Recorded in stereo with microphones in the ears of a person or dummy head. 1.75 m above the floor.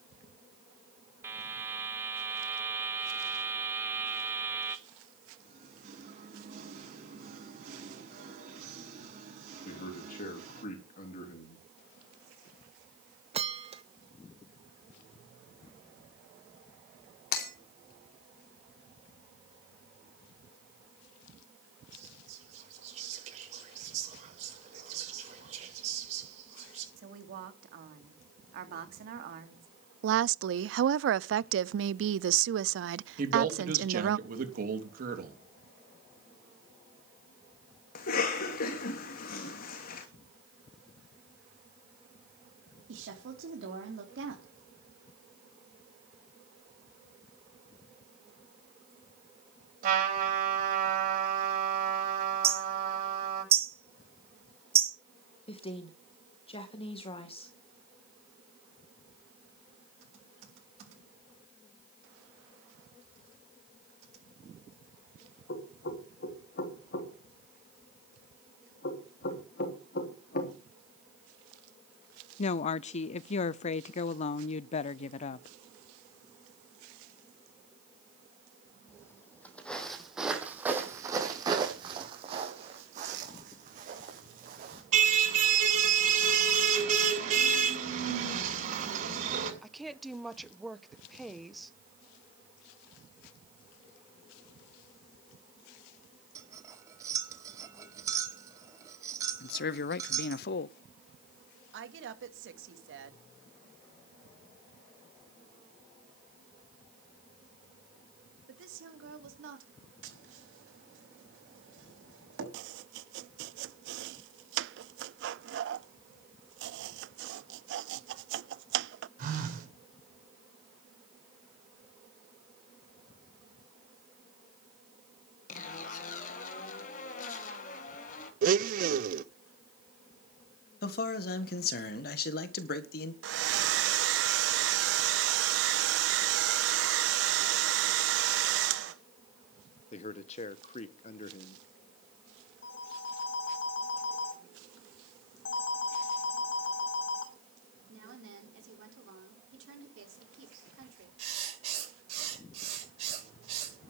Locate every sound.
1.2 s a buzzer: 15° right (ahead or behind), 1.7 m
5.4 s singing: 45° right (ahead or behind), 7 m
9.7 s a man speaking: 45° left (ahead or behind), 4 m
13.3 s a bell: 35° right (ahead or behind), 1.0 m
17.3 s breaking glass: 65° left (ahead or behind), 3 m
21.9 s whispering: 45° right (ahead or behind), 7.5 m
27.0 s a woman speaking: 55° right (ahead or behind), 3 m
30.0 s a woman speaking: 80° right, 0.6 m
33.2 s a man speaking: 55° right (ahead or behind), 3 m
38.0 s a cough: 60° left (ahead or behind), 2.5 m
42.9 s a woman speaking: 75° right (ahead or behind), 3.5 m
49.8 s a trumpet: 55° right (ahead or behind), 8 m
52.4 s hammering: 15° right (ahead or behind), 2.5 m
55.5 s a woman speaking: 35° left (ahead or behind), 2.5 m
60.0 s typing on a keyboard: 45° right (ahead or behind), 7 m
65.5 s knocking: 60° left (ahead or behind), 3 m
72.4 s a woman speaking: 45° left (ahead or behind), 0.5 m
78.9 s footsteps: 20° left (ahead or behind), 4 m; by 84.8 s 55° right (ahead or behind), 6.5 m
84.9 s a car horn: 45° right (ahead or behind), 8 m
89.6 s a woman speaking: centre (ahead or behind), 1.3 m
96.3 s cutlery clinking: 15° right (ahead or behind), 2 m
99.4 s a man speaking: 65° left (ahead or behind), 0.7 m
101.7 s a woman speaking: 75° right (ahead or behind), 2 m
108.5 s a woman speaking: 85° right, 4 m
110.0 s tapping: 80° right, 6.5 m
112.5 s chopping: 75° right (ahead or behind), 0.6 m
119.2 s a phone buzzing: 50° right (ahead or behind), 4.5 m
125.5 s a zipper: 45° left (ahead or behind), 2 m
128.4 s a blender: 55° right (ahead or behind), 0.9 m
130.8 s a man speaking: 60° left (ahead or behind), 1.8 m
133.2 s a hair dryer: 80° right, 1.6 m
139.9 s a man speaking: 40° left (ahead or behind), 1.1 m
142.6 s a phone ringing: 75° left (ahead or behind), 3.5 m
147.9 s a woman speaking: 85° right, 6 m
151.2 s writing: 40° right (ahead or behind), 6.5 m